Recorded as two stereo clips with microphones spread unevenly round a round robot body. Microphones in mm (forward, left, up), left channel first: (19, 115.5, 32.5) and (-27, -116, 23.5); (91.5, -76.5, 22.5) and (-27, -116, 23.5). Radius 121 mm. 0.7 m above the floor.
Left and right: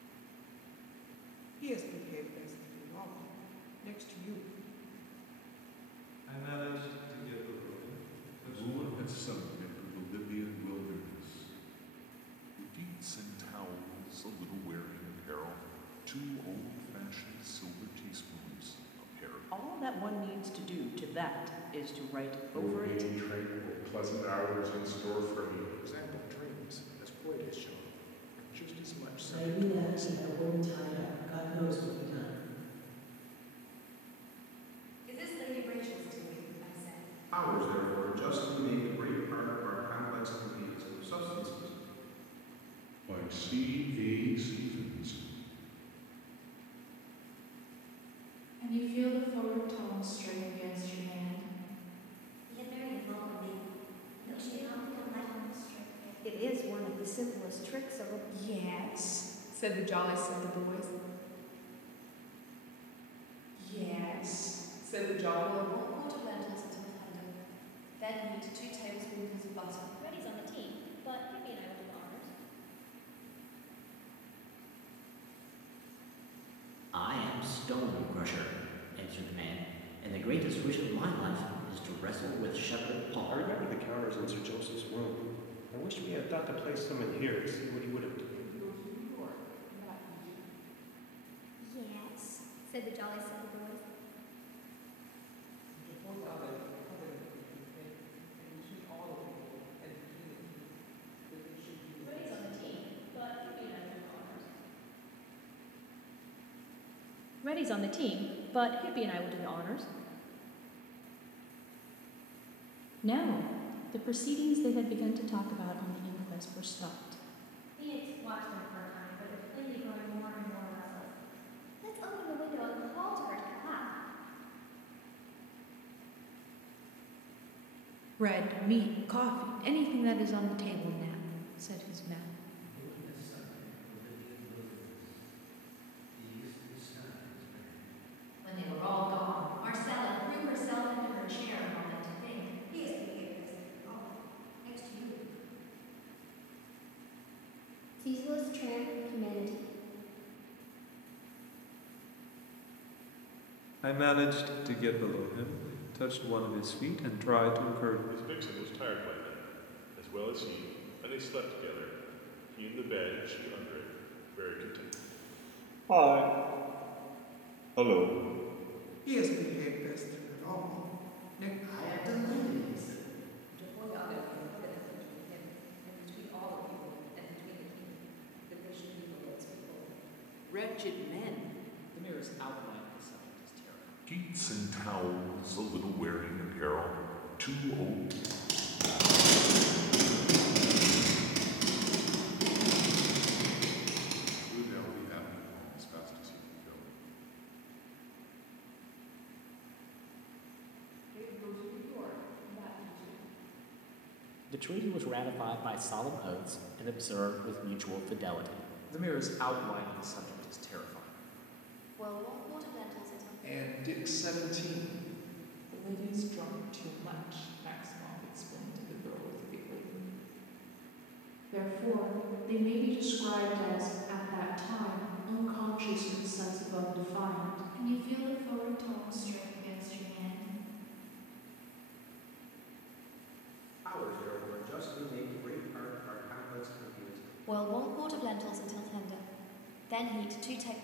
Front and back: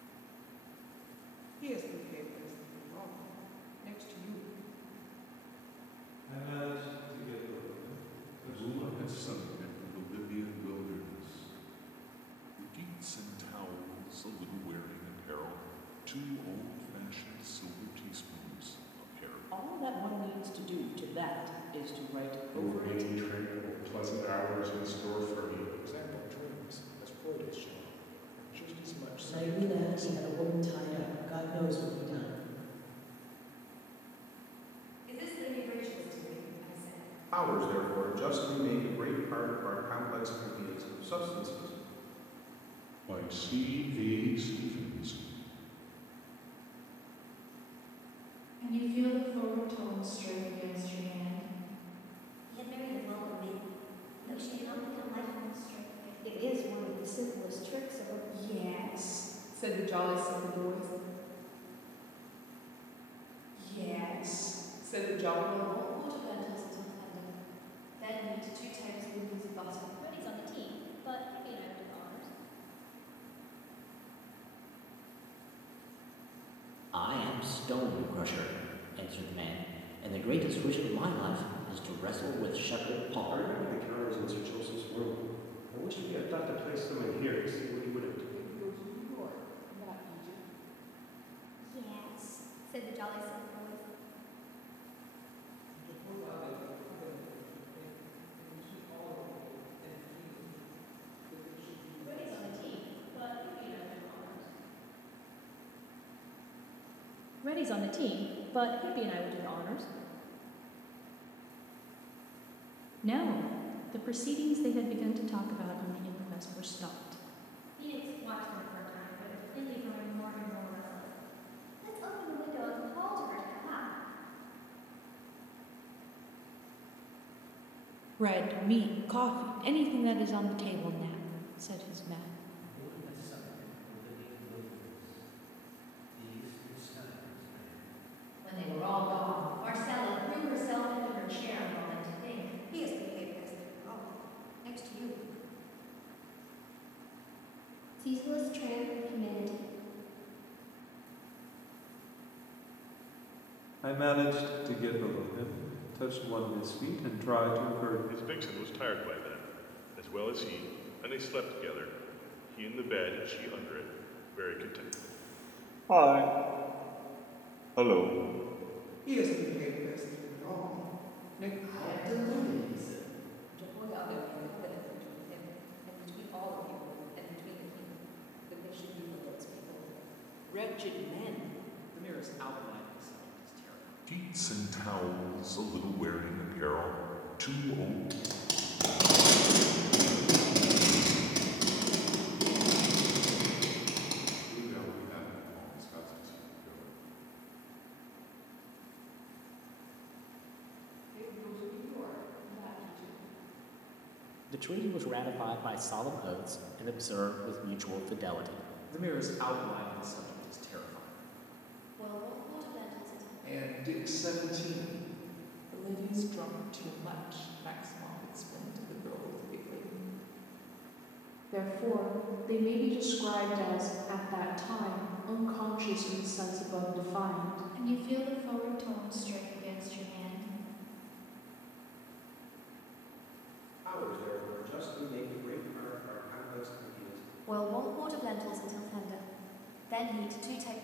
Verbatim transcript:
He has behaved basically wrong next to you. The ruler has sung in the Libyan wilderness. Bouquets and towels, a little wearing apparel, two old-fashioned silver teaspoons, a pair. All that one needs to do to that is to write over it. Being tranquil, pleasant hours in store for me. For example, dreams, as Freud has shown, just as much. Maybe that he had a woman tied up. God knows what he'd done. Is this Lady Rachel's doing? I said. Ours, therefore, justly make a great part of our complex ideas and substances. Like Steve A. Stevens. And you feel the forward tone straight against your hand. He had married a vulgar baby. No, she did not become like him straight. It is one of the simplest tricks of a... Yes, said the jolly silver boys. Yes, said the jolly little quarter lentils into the thunder. Then meet two tablespoons of butter. Reddy's on the team, but maybe an out of honors. I am Stone Crusher, answered the man, and the greatest wish of my life is to wrestle with Shepherd Paul. I remember the cars in Sir Joseph's room. I wish we had thought to place them in here to see what he would have done. Yes, said the jolly silver boys. Reddy's on the team, but maybe an out of honors. Reddy's on the team, but Hippie and I will do the honors. Now, the proceedings they had begun to talk about on the inquest were stopped. Phoenix watched them for a time, but it was clearly growing more and more restless. Let's open the window and call to her to come out. Bread, meat, coffee, anything that is on the table now, said his man. When they were all gone, Marcella threw herself into her chair a moment to think. He has behaved as wrong next to you. Ceaseless tramp of humanity. I managed to get over him, touched one of his feet, and tried to encourage him. His vixen was tired by then, as well as he, and they slept together, he in the bed and she under it, very content. Hi. Hello. He has behaved best at all. Nick, I have done he said. Jehoiada can put it between him and between all of you and between the king, the mission people those people. Wretched men. The merest outline of the scientist terror. Sheets and towels, a little wearing apparel, too old. The treaty was ratified by solemn oaths and observed with mutual fidelity. The merest outline of the subject is terrifying. Well, what water lentils is it? And Dick seventeen. The ladies drunk too much. Maximum explained to the girl with the big wig. Therefore, they may be described as, at that time, unconscious in the sense above defined. And you feel the forward tone straight against your hand. Ours, therefore, justly make a great part of our complex ideas. Well, one quart of lentils until tender. Then heat two tablespoons.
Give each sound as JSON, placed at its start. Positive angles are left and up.
{"t": 1.6, "sound": "a woman speaking", "azimuth_deg": 120, "distance_m": 0.7}
{"t": 6.3, "sound": "a man speaking", "azimuth_deg": 70, "distance_m": 2.5}
{"t": 8.4, "sound": "a man speaking", "azimuth_deg": 110, "distance_m": 0.9}
{"t": 12.7, "sound": "a man speaking", "azimuth_deg": -160, "distance_m": 0.6}
{"t": 19.5, "sound": "a woman speaking", "azimuth_deg": 165, "distance_m": 0.8}
{"t": 22.5, "sound": "a man speaking", "azimuth_deg": 25, "distance_m": 1.2}
{"t": 25.7, "sound": "a man speaking", "azimuth_deg": 50, "distance_m": 0.7}
{"t": 29.2, "sound": "a woman speaking", "azimuth_deg": -105, "distance_m": 2.5}
{"t": 35.1, "sound": "a woman speaking", "azimuth_deg": 170, "distance_m": 3.0}
{"t": 37.3, "sound": "a man speaking", "azimuth_deg": -100, "distance_m": 1.8}
{"t": 43.1, "sound": "a man speaking", "azimuth_deg": -135, "distance_m": 1.4}
{"t": 48.6, "sound": "a woman speaking", "azimuth_deg": 130, "distance_m": 2.5}
{"t": 52.5, "sound": "a woman speaking", "azimuth_deg": -150, "distance_m": 2.5}
{"t": 54.2, "sound": "a woman speaking", "azimuth_deg": 120, "distance_m": 3.0}
{"t": 56.2, "sound": "a woman speaking", "azimuth_deg": 160, "distance_m": 1.1}
{"t": 58.3, "sound": "a woman speaking", "azimuth_deg": 135, "distance_m": 0.8}
{"t": 63.5, "sound": "a woman speaking", "azimuth_deg": -160, "distance_m": 2.5}
{"t": 65.4, "sound": "a woman speaking", "azimuth_deg": 130, "distance_m": 1.7}
{"t": 70.0, "sound": "a woman speaking", "azimuth_deg": 35, "distance_m": 1.0}
{"t": 76.9, "sound": "a man speaking", "azimuth_deg": -125, "distance_m": 1.0}
{"t": 83.3, "sound": "a man speaking", "azimuth_deg": 140, "distance_m": 0.9}
{"t": 88.3, "sound": "a woman speaking", "azimuth_deg": -120, "distance_m": 1.1}
{"t": 91.6, "sound": "a woman speaking", "azimuth_deg": 110, "distance_m": 0.7}
{"t": 95.7, "sound": "a woman speaking", "azimuth_deg": 160, "distance_m": 1.2}
{"t": 102.0, "sound": "a woman speaking", "azimuth_deg": 125, "distance_m": 3.0}
{"t": 107.4, "sound": "a woman speaking", "azimuth_deg": 180, "distance_m": 0.5}
{"t": 113.0, "sound": "a woman speaking", "azimuth_deg": 120, "distance_m": 0.5}
{"t": 117.8, "sound": "a woman speaking", "azimuth_deg": -175, "distance_m": 2.5}
{"t": 121.8, "sound": "a woman speaking", "azimuth_deg": 140, "distance_m": 1.4}
{"t": 128.2, "sound": "a woman speaking", "azimuth_deg": -140, "distance_m": 0.7}
{"t": 132.6, "sound": "a man speaking", "azimuth_deg": -140, "distance_m": 3.0}
{"t": 138.4, "sound": "a woman speaking", "azimuth_deg": 115, "distance_m": 3.0}
{"t": 142.7, "sound": "a woman speaking", "azimuth_deg": -95, "distance_m": 2.5}
{"t": 148.0, "sound": "a woman speaking", "azimuth_deg": 25, "distance_m": 1.1}
{"t": 153.8, "sound": "a man speaking", "azimuth_deg": 75, "distance_m": 0.6}
{"t": 158.1, "sound": "a man speaking", "azimuth_deg": -55, "distance_m": 0.8}
{"t": 164.9, "sound": "laughter", "azimuth_deg": -115, "distance_m": 0.5}
{"t": 169.1, "sound": "a woman speaking", "azimuth_deg": 115, "distance_m": 1.2}
{"t": 171.6, "sound": "a man speaking", "azimuth_deg": 125, "distance_m": 1.6}
{"t": 173.5, "sound": "a woman speaking", "azimuth_deg": -145, "distance_m": 1.7}
{"t": 180.4, "sound": "a man speaking", "azimuth_deg": 40, "distance_m": 0.7}
{"t": 181.9, "sound": "a man speaking", "azimuth_deg": 120, "distance_m": 0.8}
{"t": 184.1, "sound": "a man speaking", "azimuth_deg": 0, "distance_m": 0.8}
{"t": 188.1, "sound": "tape being pulled", "azimuth_deg": -115, "distance_m": 1.3}
{"t": 194.4, "sound": "a man speaking", "azimuth_deg": 80, "distance_m": 1.1}
{"t": 201.1, "sound": "a woman speaking", "azimuth_deg": 175, "distance_m": 3.0}
{"t": 204.5, "sound": "a man speaking", "azimuth_deg": -145, "distance_m": 0.5}
{"t": 208.9, "sound": "a man speaking", "azimuth_deg": 150, "distance_m": 0.8}
{"t": 212.0, "sound": "a woman speaking", "azimuth_deg": 155, "distance_m": 1.3}
{"t": 213.4, "sound": "a man speaking", "azimuth_deg": 135, "distance_m": 1.2}
{"t": 215.7, "sound": "a woman speaking", "azimuth_deg": -150, "distance_m": 1.5}
{"t": 221.5, "sound": "a woman speaking", "azimuth_deg": -105, "distance_m": 1.1}
{"t": 227.8, "sound": "a woman speaking", "azimuth_deg": -115, "distance_m": 2.5}
{"t": 233.8, "sound": "a man speaking", "azimuth_deg": 155, "distance_m": 2.0}
{"t": 237.5, "sound": "a woman speaking", "azimuth_deg": 60, "distance_m": 0.6}